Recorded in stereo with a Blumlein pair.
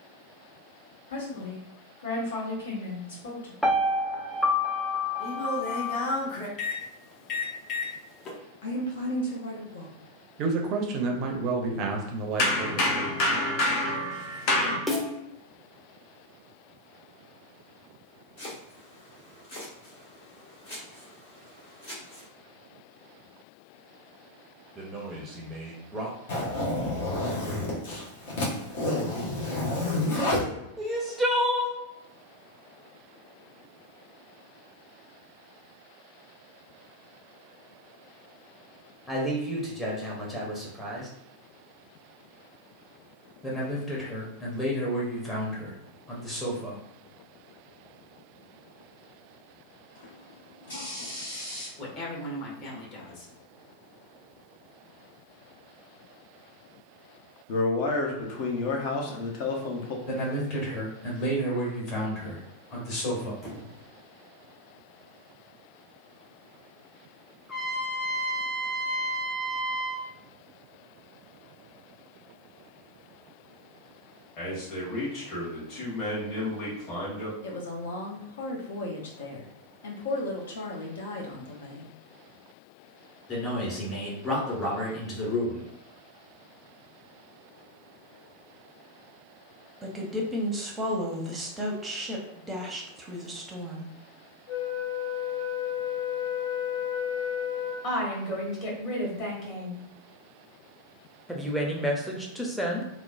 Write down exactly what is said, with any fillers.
Presently, Grandfather came in and spoke to them. People lay down, Crick. I am planning to write a book. It was a question that might well be asked in the light of the The noise he made rocked. Please don't! I leave you to judge how much I was surprised. Then I lifted her and laid her where you found her, on the sofa. What everyone in my family does. There are wires between your house and the telephone pole. Then I lifted her and laid her where you found her, on the sofa. As they reached her, the two men nimbly climbed up. It was a long, hard voyage there, and poor little Charlie died on the way. The noise he made brought the robber into the room. Like a dipping swallow, the stout ship dashed through the storm. I am going to get rid of Thankane. Have you any message to send?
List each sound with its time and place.
1.1 s a woman speaking: 65° left, 1.2 m
3.6 s a piano: 5° left, 0.6 m
5.2 s singing: 55° left, 1.1 m
6.6 s a microwave: 35° left, 0.6 m
8.6 s a woman speaking: 60° left, 0.6 m
10.4 s a man speaking: 40° right, 0.6 m
12.4 s hammering: 45° left, 0.6 m
14.9 s a snare drum: 10° left, 0.6 m
18.4 s chopping: 50° left, 1.1 m
24.8 s a man speaking: 15° right, 0.6 m
26.3 s a zipper: 55° left, 0.9 m
30.8 s crying: straight ahead, 0.6 m
39.1 s a man speaking: 20° left, 0.9 m
43.4 s a man speaking: 15° left, 0.8 m
50.0 s a running tap: 65° left, 1.2 m
51.8 s a woman speaking: 35° left, 1.1 m
57.5 s a man speaking: 45° left, 0.7 m
60.1 s a man speaking: 45° left, 1.6 m
63.4 s a squeak: 25° left, 0.9 m
67.5 s a trumpet: 15° left, 0.6 m
74.4 s a man speaking: 30° left, 1.2 m
77.4 s a woman speaking: 60° left, 0.7 m
83.3 s a man speaking: 25° left, 1.5 m
89.8 s a woman speaking: 15° right, 0.7 m
94.5 s a flute: 45° left, 1.6 m
97.8 s a woman speaking: 35° left, 1.4 m
101.3 s a woman speaking: straight ahead, 0.6 m